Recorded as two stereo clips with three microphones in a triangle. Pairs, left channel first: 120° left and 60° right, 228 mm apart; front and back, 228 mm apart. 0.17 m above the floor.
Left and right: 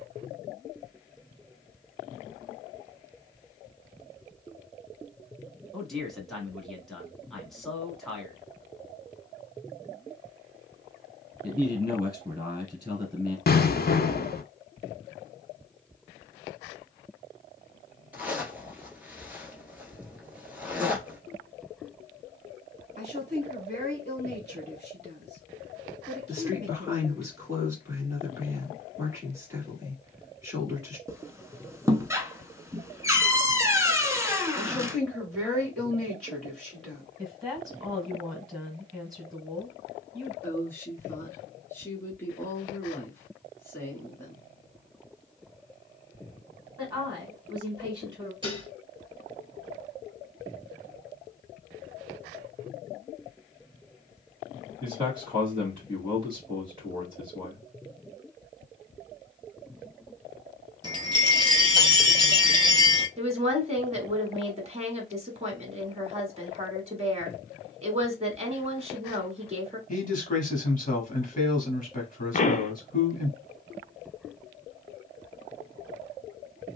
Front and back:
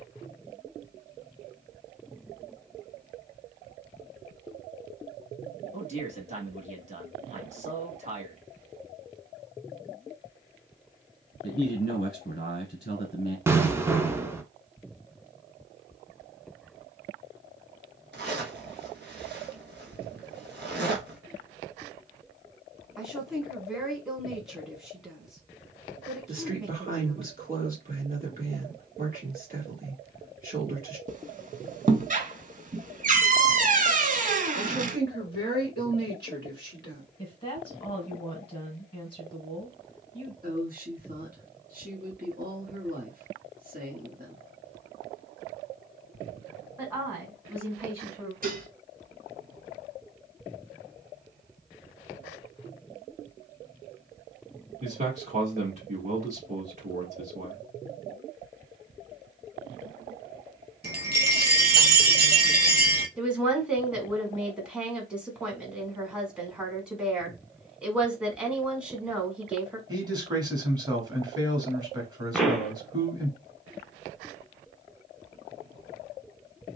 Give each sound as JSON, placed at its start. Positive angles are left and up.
{"t": 5.7, "sound": "a man speaking", "azimuth_deg": -150, "distance_m": 1.1}
{"t": 11.4, "sound": "a man speaking", "azimuth_deg": 0, "distance_m": 1.6}
{"t": 13.5, "sound": "an explosion", "azimuth_deg": 110, "distance_m": 0.5}
{"t": 18.1, "sound": "a zipper", "azimuth_deg": -140, "distance_m": 1.2}
{"t": 23.0, "sound": "a woman speaking", "azimuth_deg": -95, "distance_m": 1.8}
{"t": 26.3, "sound": "a woman speaking", "azimuth_deg": -135, "distance_m": 2.0}
{"t": 31.1, "sound": "a squeak", "azimuth_deg": -135, "distance_m": 0.5}
{"t": 34.5, "sound": "a woman speaking", "azimuth_deg": -155, "distance_m": 2.5}
{"t": 37.2, "sound": "a woman speaking", "azimuth_deg": -15, "distance_m": 1.6}
{"t": 40.4, "sound": "a woman speaking", "azimuth_deg": -165, "distance_m": 1.5}
{"t": 46.8, "sound": "a woman speaking", "azimuth_deg": -110, "distance_m": 1.9}
{"t": 48.4, "sound": "dishes clattering", "azimuth_deg": -130, "distance_m": 2.0}
{"t": 54.8, "sound": "a man speaking", "azimuth_deg": -125, "distance_m": 1.9}
{"t": 60.8, "sound": "a chime", "azimuth_deg": -130, "distance_m": 0.8}
{"t": 63.2, "sound": "a woman speaking", "azimuth_deg": -95, "distance_m": 1.2}
{"t": 69.9, "sound": "a man speaking", "azimuth_deg": 120, "distance_m": 1.4}
{"t": 72.3, "sound": "a pop", "azimuth_deg": 85, "distance_m": 0.5}